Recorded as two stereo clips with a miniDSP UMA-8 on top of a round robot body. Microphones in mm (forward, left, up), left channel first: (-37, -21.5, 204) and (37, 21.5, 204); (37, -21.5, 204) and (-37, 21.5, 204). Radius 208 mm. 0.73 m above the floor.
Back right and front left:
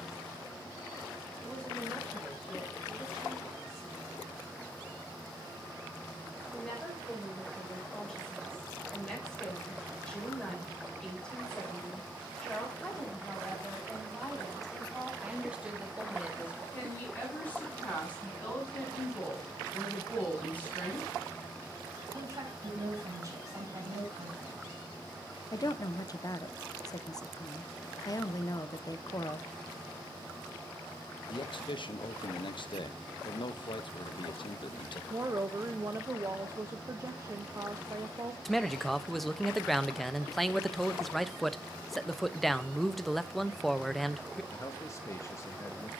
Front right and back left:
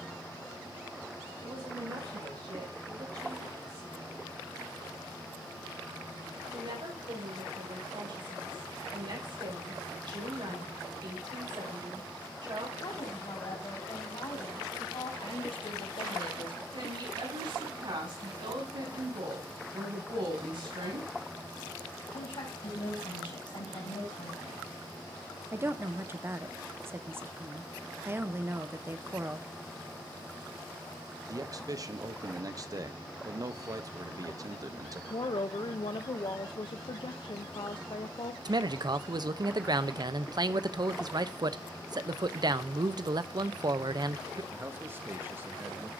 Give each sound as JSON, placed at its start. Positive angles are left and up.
{"t": 1.4, "sound": "a woman speaking", "azimuth_deg": 135, "distance_m": 5.5}
{"t": 6.5, "sound": "a woman speaking", "azimuth_deg": 130, "distance_m": 4.5}
{"t": 12.8, "sound": "a woman speaking", "azimuth_deg": -60, "distance_m": 4.5}
{"t": 15.2, "sound": "a woman speaking", "azimuth_deg": -45, "distance_m": 1.3}
{"t": 16.7, "sound": "a woman speaking", "azimuth_deg": 140, "distance_m": 7.0}
{"t": 22.1, "sound": "a woman speaking", "azimuth_deg": -5, "distance_m": 4.5}
{"t": 25.5, "sound": "a woman speaking", "azimuth_deg": -160, "distance_m": 0.8}
{"t": 31.3, "sound": "a man speaking", "azimuth_deg": -165, "distance_m": 0.8}
{"t": 35.1, "sound": "a woman speaking", "azimuth_deg": -20, "distance_m": 0.8}
{"t": 38.5, "sound": "a man speaking", "azimuth_deg": 120, "distance_m": 0.7}
{"t": 44.5, "sound": "a man speaking", "azimuth_deg": -165, "distance_m": 1.2}